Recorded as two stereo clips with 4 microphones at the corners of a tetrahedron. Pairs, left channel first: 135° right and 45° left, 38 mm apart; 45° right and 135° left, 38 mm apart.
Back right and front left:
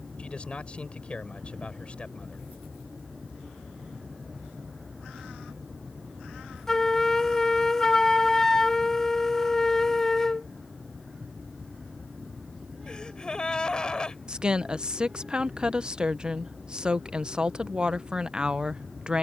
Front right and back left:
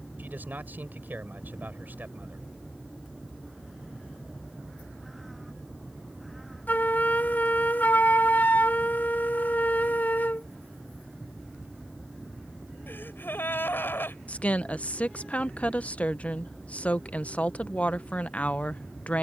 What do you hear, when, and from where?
0.2 s a man speaking: 170° left
6.7 s a flute: 60° right
12.9 s a gasp: 65° right
14.3 s a woman speaking: 10° right